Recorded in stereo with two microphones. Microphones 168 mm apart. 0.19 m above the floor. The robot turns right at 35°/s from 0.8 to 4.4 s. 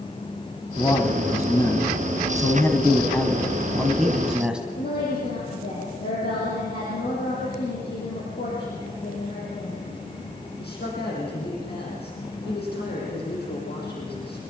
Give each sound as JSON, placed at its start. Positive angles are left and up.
{"t": 0.8, "sound": "a man speaking", "side_deg": 20, "distance_m": 1.6}
{"t": 4.8, "sound": "a woman speaking", "side_deg": 75, "distance_m": 6.5}
{"t": 10.6, "sound": "a man speaking", "side_deg": 75, "distance_m": 6.0}